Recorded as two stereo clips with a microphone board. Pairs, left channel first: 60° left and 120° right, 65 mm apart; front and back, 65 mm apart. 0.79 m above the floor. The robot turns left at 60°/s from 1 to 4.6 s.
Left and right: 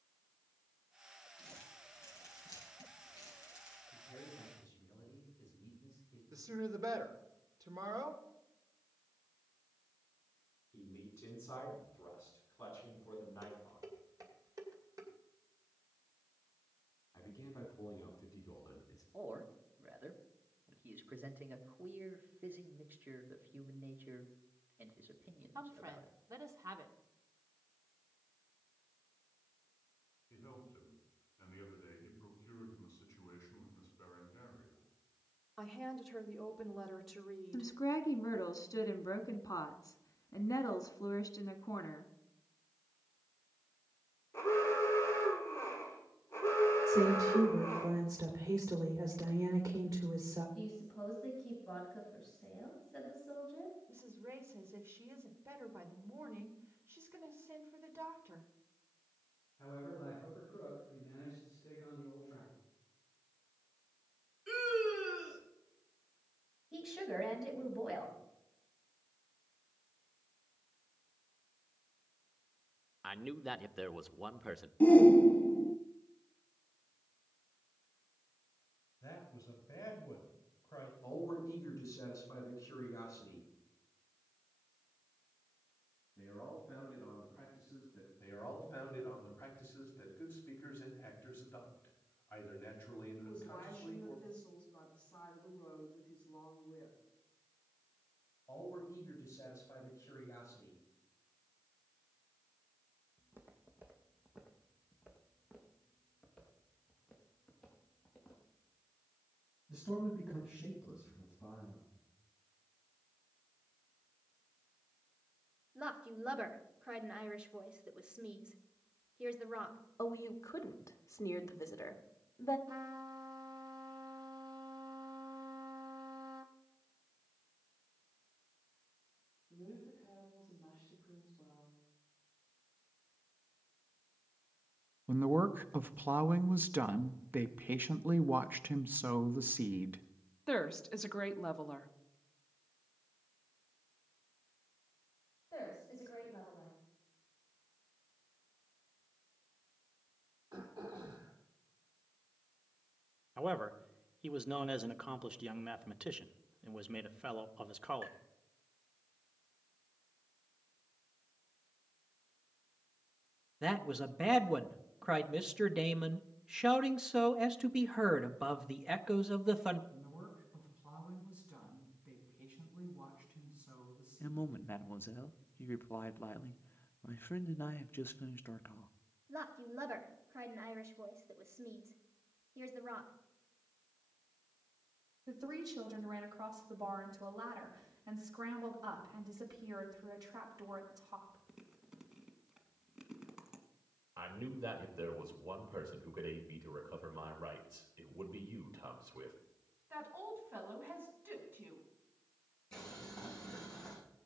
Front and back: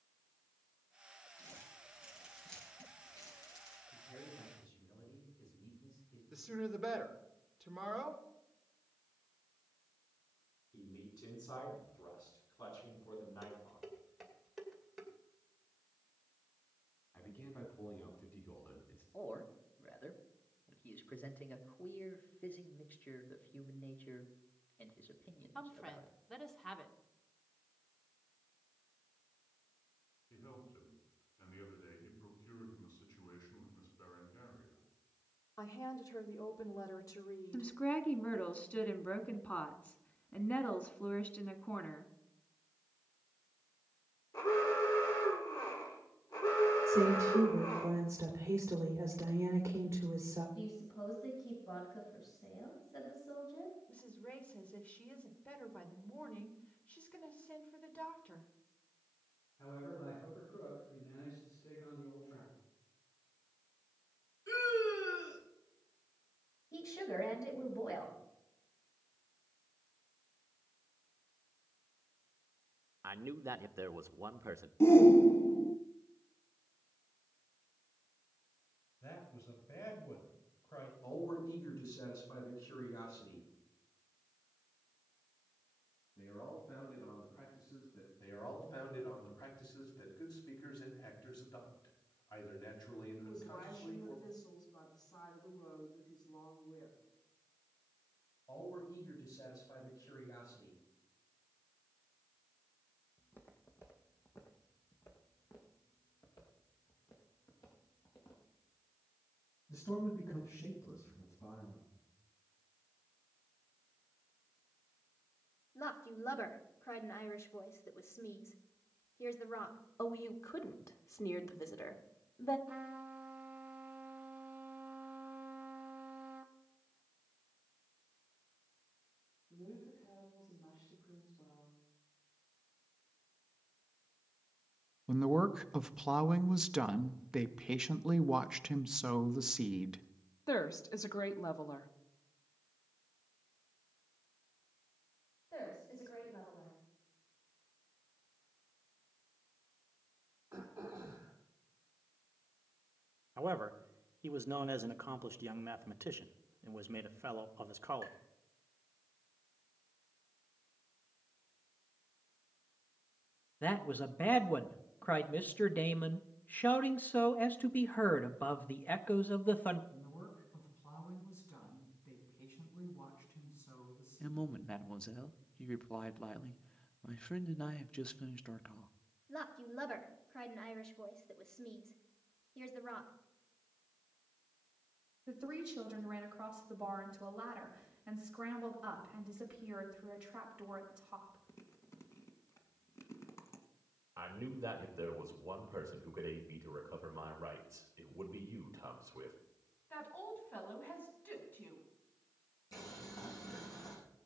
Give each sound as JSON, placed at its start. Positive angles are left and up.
{"t": 1.4, "sound": "crumpling", "azimuth_deg": 150, "distance_m": 7.0}
{"t": 3.9, "sound": "a man speaking", "azimuth_deg": 50, "distance_m": 9.5}
{"t": 6.3, "sound": "a woman speaking", "azimuth_deg": -95, "distance_m": 1.9}
{"t": 10.7, "sound": "a man speaking", "azimuth_deg": 5, "distance_m": 8.5}
{"t": 13.4, "sound": "dishes clattering", "azimuth_deg": -90, "distance_m": 2.5}
{"t": 17.1, "sound": "a man speaking", "azimuth_deg": 40, "distance_m": 2.5}
{"t": 19.1, "sound": "a man speaking", "azimuth_deg": -60, "distance_m": 1.8}
{"t": 25.6, "sound": "a woman speaking", "azimuth_deg": -85, "distance_m": 1.5}
{"t": 30.3, "sound": "a man speaking", "azimuth_deg": 10, "distance_m": 6.5}
{"t": 35.6, "sound": "a woman speaking", "azimuth_deg": -25, "distance_m": 2.0}
{"t": 37.5, "sound": "a woman speaking", "azimuth_deg": 60, "distance_m": 1.5}
{"t": 44.3, "sound": "an alarm", "azimuth_deg": 15, "distance_m": 4.0}
{"t": 46.9, "sound": "a woman speaking", "azimuth_deg": -140, "distance_m": 2.5}
{"t": 50.5, "sound": "a woman speaking", "azimuth_deg": -15, "distance_m": 4.5}
{"t": 53.9, "sound": "a woman speaking", "azimuth_deg": -70, "distance_m": 2.5}
{"t": 59.6, "sound": "a man speaking", "azimuth_deg": 10, "distance_m": 9.0}
{"t": 64.5, "sound": "a scream", "azimuth_deg": -35, "distance_m": 7.5}
{"t": 66.7, "sound": "a woman speaking", "azimuth_deg": -35, "distance_m": 4.5}
{"t": 73.0, "sound": "a man speaking", "azimuth_deg": 155, "distance_m": 0.6}
{"t": 74.8, "sound": "a shout", "azimuth_deg": 5, "distance_m": 0.6}
{"t": 79.0, "sound": "a man speaking", "azimuth_deg": 30, "distance_m": 4.0}
{"t": 81.0, "sound": "a man speaking", "azimuth_deg": 15, "distance_m": 7.5}
{"t": 86.2, "sound": "a man speaking", "azimuth_deg": -25, "distance_m": 6.0}
{"t": 88.2, "sound": "a man speaking", "azimuth_deg": 0, "distance_m": 6.0}
{"t": 93.2, "sound": "a woman speaking", "azimuth_deg": -10, "distance_m": 6.5}
{"t": 98.5, "sound": "a man speaking", "azimuth_deg": 15, "distance_m": 6.0}
{"t": 103.2, "sound": "footsteps", "azimuth_deg": -65, "distance_m": 2.5}
{"t": 109.7, "sound": "a man speaking", "azimuth_deg": -35, "distance_m": 4.5}
{"t": 115.8, "sound": "a woman speaking", "azimuth_deg": -45, "distance_m": 1.7}
{"t": 120.0, "sound": "a woman speaking", "azimuth_deg": 30, "distance_m": 1.4}
{"t": 122.7, "sound": "a trumpet", "azimuth_deg": -110, "distance_m": 1.4}
{"t": 129.5, "sound": "a woman speaking", "azimuth_deg": -15, "distance_m": 7.0}
{"t": 135.1, "sound": "a woman speaking", "azimuth_deg": -105, "distance_m": 0.6}
{"t": 140.5, "sound": "a woman speaking", "azimuth_deg": -20, "distance_m": 1.0}
{"t": 145.5, "sound": "a woman speaking", "azimuth_deg": 20, "distance_m": 4.5}
{"t": 150.5, "sound": "throat clearing", "azimuth_deg": -125, "distance_m": 4.5}
{"t": 153.4, "sound": "a man speaking", "azimuth_deg": 170, "distance_m": 0.7}
{"t": 158.0, "sound": "tapping", "azimuth_deg": -155, "distance_m": 3.0}
{"t": 163.6, "sound": "a man speaking", "azimuth_deg": -45, "distance_m": 0.9}
{"t": 169.9, "sound": "a woman speaking", "azimuth_deg": -50, "distance_m": 7.0}
{"t": 174.2, "sound": "a woman speaking", "azimuth_deg": 65, "distance_m": 0.6}
{"t": 179.3, "sound": "a woman speaking", "azimuth_deg": -80, "distance_m": 2.0}
{"t": 185.3, "sound": "a woman speaking", "azimuth_deg": -105, "distance_m": 4.5}
{"t": 191.5, "sound": "chewing", "azimuth_deg": -35, "distance_m": 1.4}
{"t": 194.2, "sound": "a man speaking", "azimuth_deg": -140, "distance_m": 3.5}
{"t": 199.9, "sound": "a woman speaking", "azimuth_deg": -60, "distance_m": 4.5}
{"t": 202.7, "sound": "boiling", "azimuth_deg": -15, "distance_m": 6.5}